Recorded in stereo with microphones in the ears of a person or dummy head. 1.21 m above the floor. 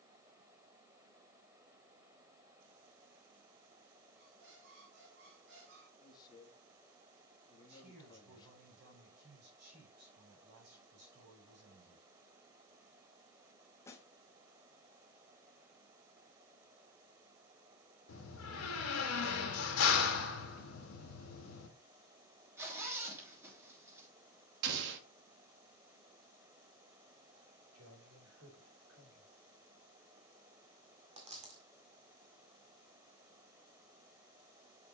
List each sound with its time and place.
4.2 s a squeak: 70° right (ahead or behind), 4 m
6.0 s a man speaking: 20° left (ahead or behind), 2 m
7.7 s a man speaking: 55° right (ahead or behind), 4.5 m
13.9 s a snare drum: 15° left (ahead or behind), 0.9 m
18.1 s a door slam: 80° left, 1.8 m
22.6 s a zipper: 15° right (ahead or behind), 2.5 m
24.6 s an explosion: 65° right (ahead or behind), 1.5 m
27.7 s a man speaking: 90° right, 4 m
31.2 s a dropped coin: 35° right (ahead or behind), 1.7 m